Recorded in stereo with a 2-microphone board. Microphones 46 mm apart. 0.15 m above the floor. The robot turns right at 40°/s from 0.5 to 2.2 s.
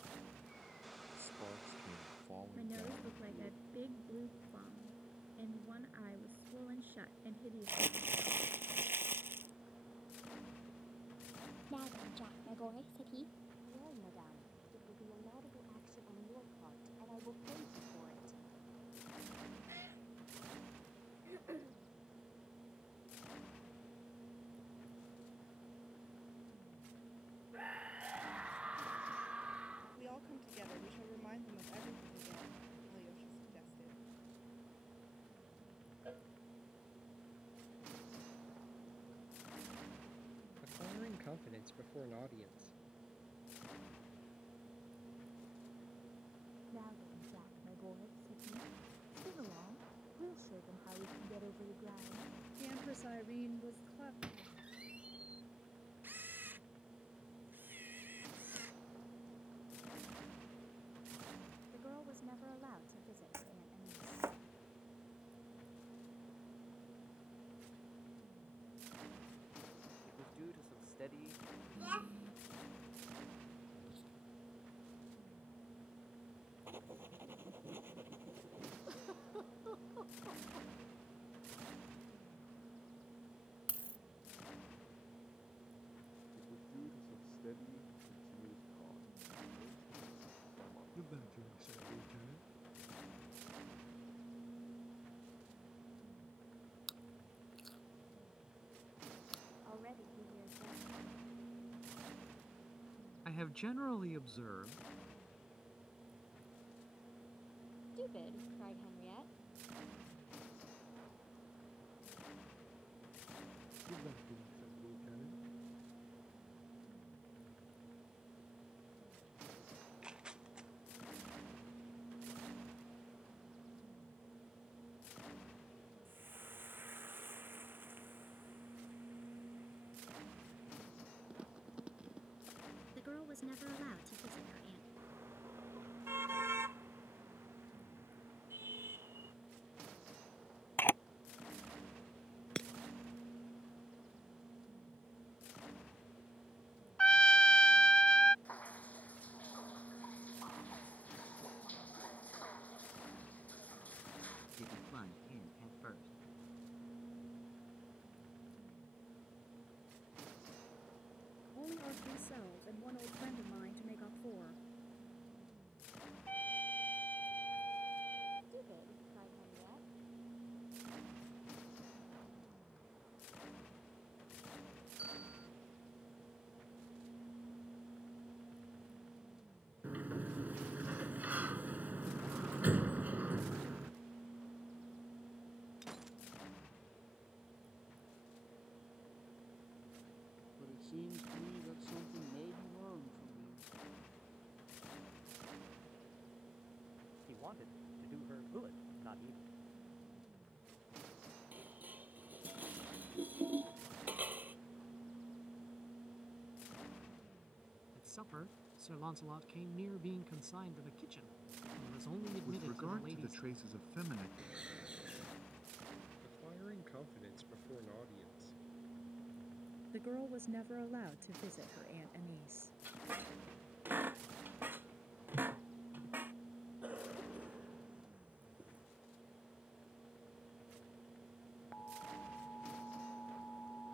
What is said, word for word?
Sparks came falling My nose down. looked like a big blue plum, and one eye was swollen shut and hideously. Now then, Jack Magore, said he. Well, madame, it will be a laudable action on your part, and I will praise you for it. If we all come together, we shall remind them of everything again, Alyosha suggested. Acquiring confidence before an audience. Now then, Jack Magore, said he. Spin along. We'll show them how we can get over the ground. The Empress Irene was clever. The girl was never allowed to visit her aunt and niece. It was due to some steady... The badgering, said the lieutenant. Already he hears them. I have generally observed. Stupid, cried Henriette. The badgering, said the lieutenant. The girl was never allowed to visit her aunt. They declined in at first. Only our three selves and one old friend of mine to make up four. Stupid, cried Henriette. But it seems to me that something may be learned from you. He wanted to do her good, not evil. At supper, Sir Launcelot came near being consigned to the kitchen, and was only admitted With regard to the ladies' to the traces of feminine... Acquiring confidence before an audience. The girl was never allowed to visit her aunt and niece.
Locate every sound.
1.1 s a man speaking: 105° right; by 3.5 s 60° right
2.5 s a woman speaking: 50° right (ahead or behind)
7.7 s crumpling: 60° right (ahead or behind)
11.7 s a woman speaking: 5° left (ahead or behind)
13.7 s a woman speaking: 20° right (ahead or behind)
19.7 s a cat meowing: 80° right
21.2 s throat clearing: 70° right (ahead or behind)
27.5 s a scream: 25° right (ahead or behind)
29.8 s a woman speaking: 5° right (ahead or behind)
36.0 s a cowbell: 40° right (ahead or behind)
40.6 s a man speaking: 25° right (ahead or behind)
46.7 s a woman speaking: 80° right
52.6 s a woman speaking: 5° right (ahead or behind)
54.2 s a squeak: 20° right (ahead or behind)
56.0 s a camera shutter: 45° right (ahead or behind)
61.7 s a woman speaking: 50° right (ahead or behind)
63.3 s chopping: 70° right (ahead or behind)
70.1 s a man speaking: 25° right (ahead or behind)
71.8 s a child speaking: 40° right (ahead or behind)
73.8 s whispering: 15° right (ahead or behind)
76.7 s writing: 55° right (ahead or behind)
78.9 s a giggle: 20° right (ahead or behind)
83.7 s a dropped coin: 40° right (ahead or behind)
86.4 s a man speaking: 20° left (ahead or behind)
91.0 s a man speaking: 15° right (ahead or behind)
96.9 s chewing: 5° left (ahead or behind)
99.7 s a woman speaking: 40° right (ahead or behind)
103.2 s a man speaking: 15° left (ahead or behind)
108.0 s a woman speaking: 20° left (ahead or behind)
113.9 s a man speaking: 30° right (ahead or behind)
119.8 s tearing paper: 20° right (ahead or behind)
126.0 s frying: 50° right (ahead or behind)
131.3 s chewing: 25° right (ahead or behind)
132.9 s a woman speaking: 5° left (ahead or behind)
135.0 s a car horn: 70° right (ahead or behind)
140.8 s a camera shutter: 55° left (ahead or behind)
142.6 s breaking glass: 20° left (ahead or behind)
147.0 s a trumpet: 25° left (ahead or behind)
148.4 s dripping: 35° left (ahead or behind)
154.6 s a man speaking: 25° left (ahead or behind)
161.6 s a woman speaking: 55° left (ahead or behind)
166.3 s a trumpet: 45° left (ahead or behind)
168.5 s a woman speaking: 75° right (ahead or behind)
175.0 s a bell: 35° right (ahead or behind)
179.8 s a sliding door: 45° right (ahead or behind)
185.8 s a gunshot: 10° right (ahead or behind)
190.6 s a man speaking: 15° right (ahead or behind)
197.3 s a man speaking: 70° right (ahead or behind)
201.5 s dishes clattering: 45° right (ahead or behind)
207.9 s a man speaking: 15° right (ahead or behind)
212.4 s a man speaking: 30° right (ahead or behind)
214.4 s a bird: 25° right (ahead or behind)
216.2 s a man speaking: centre (ahead or behind)
219.9 s a woman speaking: 60° right (ahead or behind)
222.8 s a squeak: 50° right (ahead or behind)
226.8 s a cough: 35° right (ahead or behind)
231.7 s an alarm: 30° left (ahead or behind)